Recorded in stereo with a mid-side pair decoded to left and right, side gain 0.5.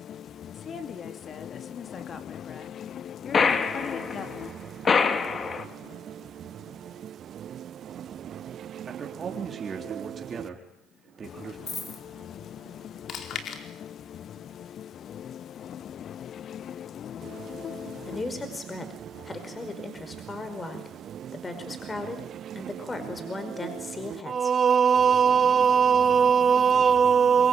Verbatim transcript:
Sandy, I said, as soon as I got my breath, you're funny as nothing. After all these years they worked together, they understood. The news had spread, had excited interest far and wide. The bench was crowded, and the court was one dense sea of heads. Oh!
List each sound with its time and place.
0.5 s a woman speaking: 45° left, 3.5 m
3.3 s a gunshot: 35° left, 2.5 m
8.9 s a man speaking: 35° right, 3.5 m
11.7 s a dropped coin: 40° left, 6 m
13.1 s chewing: 60° left, 4 m
18.1 s a woman speaking: 25° left, 5 m
24.3 s singing: 40° right, 0.9 m